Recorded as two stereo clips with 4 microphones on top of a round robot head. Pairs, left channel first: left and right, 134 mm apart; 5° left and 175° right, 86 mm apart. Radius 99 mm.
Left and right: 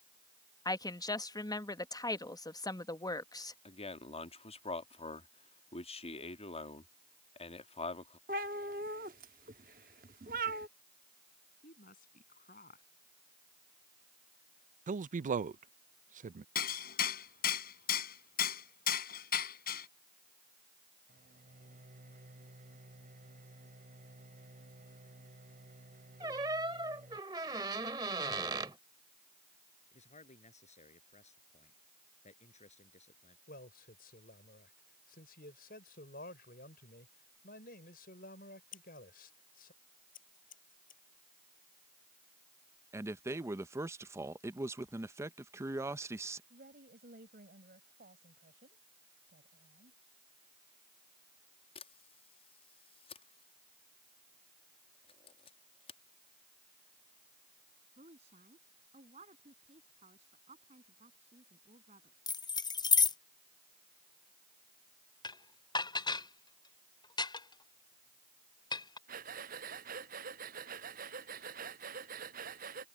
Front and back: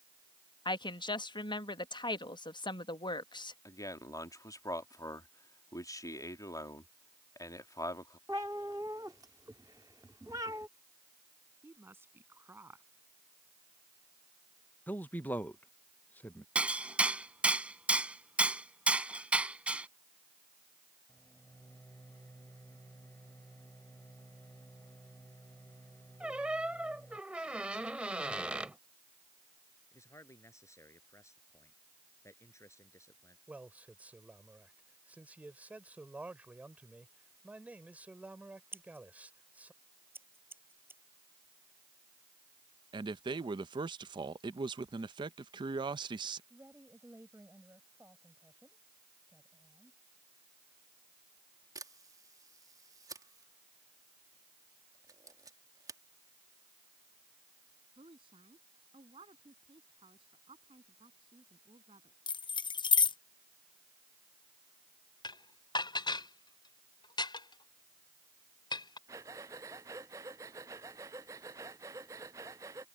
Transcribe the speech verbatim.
I can just remember the titles of some of the works. Again, lunch was brought for her, which she ate alone, and at five o'clock... He must be cross. Hills be blowed, said Miss... necessary to press the point that interest in discipline. Well, said Sir Lamorak, since ye have said so largely unto me, my name is Sir Lamorak de Galis. So and if they were the first to fall, it was with an effect of curiosity. Reddy is laboring under a false impression, said Anne. Bully Shine, a waterproof paste polish for all kinds of back shoes and old rubber.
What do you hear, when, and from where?
0.7 s a woman speaking: 30° left
3.6 s a man speaking: 50° left
8.3 s a cat meowing: 110° right
11.6 s a woman speaking: 120° left
14.9 s a man speaking: 70° right
16.6 s hammering: 105° left
21.1 s a microwave: 70° right
26.2 s a squeak: 110° right
29.9 s a man speaking: 55° left
33.5 s a man speaking: 110° left
38.7 s scissors: 120° left
42.9 s a man speaking: 160° right
46.5 s a woman speaking: 105° right
51.8 s a camera shutter: 140° left
58.0 s a woman speaking: 140° right
62.3 s keys jangling: 30° left
65.2 s dishes clattering: 35° left
69.1 s breathing: 115° right